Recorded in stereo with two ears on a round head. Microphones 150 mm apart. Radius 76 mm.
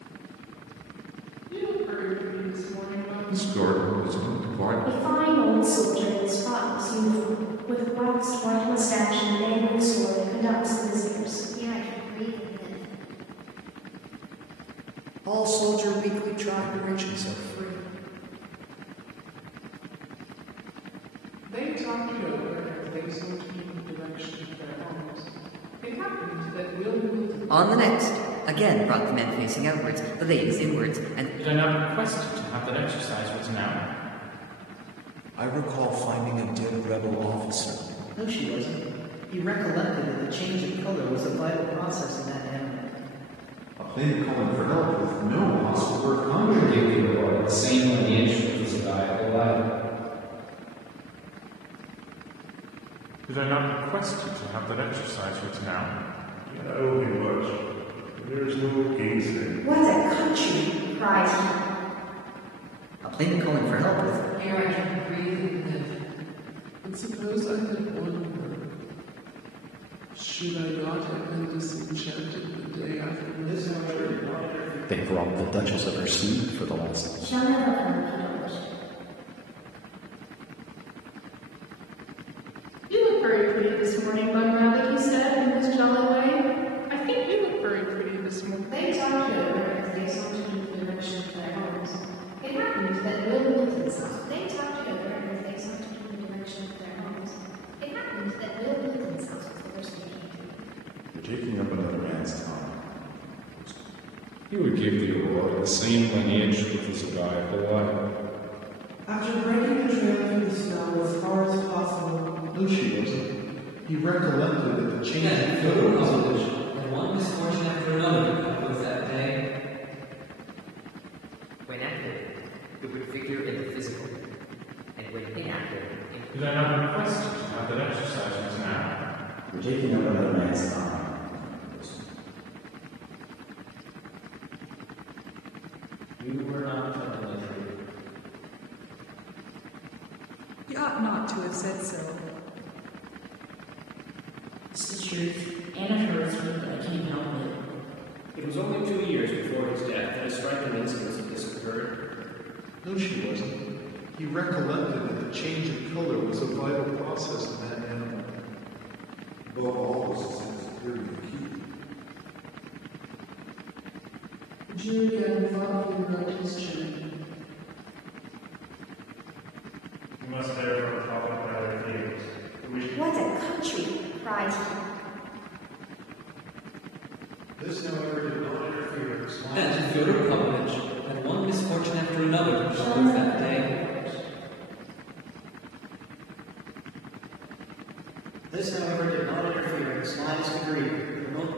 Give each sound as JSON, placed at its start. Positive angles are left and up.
{"t": 1.5, "sound": "a woman speaking", "side_deg": 25, "distance_m": 2.0}
{"t": 3.3, "sound": "a man speaking", "side_deg": -65, "distance_m": 0.9}
{"t": 4.8, "sound": "a woman speaking", "side_deg": 0, "distance_m": 1.7}
{"t": 11.6, "sound": "a woman speaking", "side_deg": 0, "distance_m": 0.8}
{"t": 15.3, "sound": "a man speaking", "side_deg": -50, "distance_m": 0.7}
{"t": 21.5, "sound": "a woman speaking", "side_deg": -10, "distance_m": 1.3}
{"t": 27.5, "sound": "a woman speaking", "side_deg": -80, "distance_m": 0.5}
{"t": 31.4, "sound": "a man speaking", "side_deg": -30, "distance_m": 0.8}
{"t": 35.4, "sound": "a man speaking", "side_deg": -60, "distance_m": 0.6}
{"t": 38.1, "sound": "a man speaking", "side_deg": 10, "distance_m": 0.9}
{"t": 43.8, "sound": "a man speaking", "side_deg": -35, "distance_m": 0.8}
{"t": 46.4, "sound": "a man speaking", "side_deg": 5, "distance_m": 2.0}
{"t": 53.3, "sound": "a man speaking", "side_deg": -20, "distance_m": 0.6}
{"t": 56.5, "sound": "a man speaking", "side_deg": -40, "distance_m": 1.1}
{"t": 59.6, "sound": "a woman speaking", "side_deg": -80, "distance_m": 1.1}
{"t": 63.0, "sound": "a man speaking", "side_deg": -70, "distance_m": 0.7}
{"t": 64.4, "sound": "a woman speaking", "side_deg": 15, "distance_m": 2.0}
{"t": 66.8, "sound": "a woman speaking", "side_deg": -15, "distance_m": 0.8}
{"t": 73.4, "sound": "a man speaking", "side_deg": -40, "distance_m": 0.6}
{"t": 74.9, "sound": "a man speaking", "side_deg": 10, "distance_m": 0.5}
{"t": 77.2, "sound": "a woman speaking", "side_deg": 90, "distance_m": 2.0}
{"t": 82.9, "sound": "a woman speaking", "side_deg": 85, "distance_m": 1.0}
{"t": 87.3, "sound": "a woman speaking", "side_deg": -60, "distance_m": 0.6}
{"t": 88.7, "sound": "a woman speaking", "side_deg": -10, "distance_m": 1.3}
{"t": 94.2, "sound": "a woman speaking", "side_deg": -70, "distance_m": 1.6}
{"t": 101.1, "sound": "a man speaking", "side_deg": -40, "distance_m": 0.5}
{"t": 104.5, "sound": "a man speaking", "side_deg": -40, "distance_m": 0.7}
{"t": 109.1, "sound": "a woman speaking", "side_deg": 20, "distance_m": 1.2}
{"t": 112.5, "sound": "a man speaking", "side_deg": 30, "distance_m": 0.7}
{"t": 115.2, "sound": "a man speaking", "side_deg": -30, "distance_m": 1.9}
{"t": 121.7, "sound": "a man speaking", "side_deg": -20, "distance_m": 0.8}
{"t": 126.3, "sound": "a man speaking", "side_deg": -30, "distance_m": 1.6}
{"t": 129.5, "sound": "a man speaking", "side_deg": -35, "distance_m": 0.9}
{"t": 136.2, "sound": "a man speaking", "side_deg": 30, "distance_m": 1.3}
{"t": 140.7, "sound": "a woman speaking", "side_deg": 60, "distance_m": 0.5}
{"t": 144.8, "sound": "a woman speaking", "side_deg": -30, "distance_m": 1.1}
{"t": 148.4, "sound": "a man speaking", "side_deg": 45, "distance_m": 0.7}
{"t": 152.8, "sound": "a man speaking", "side_deg": 0, "distance_m": 1.0}
{"t": 159.5, "sound": "a man speaking", "side_deg": 60, "distance_m": 0.8}
{"t": 164.7, "sound": "a woman speaking", "side_deg": 80, "distance_m": 1.6}
{"t": 170.2, "sound": "a man speaking", "side_deg": 35, "distance_m": 2.0}
{"t": 172.9, "sound": "a woman speaking", "side_deg": 0, "distance_m": 1.0}
{"t": 177.6, "sound": "a man speaking", "side_deg": -35, "distance_m": 1.9}
{"t": 179.6, "sound": "a man speaking", "side_deg": 45, "distance_m": 0.9}
{"t": 182.7, "sound": "a woman speaking", "side_deg": -50, "distance_m": 0.9}
{"t": 188.5, "sound": "a man speaking", "side_deg": -20, "distance_m": 1.2}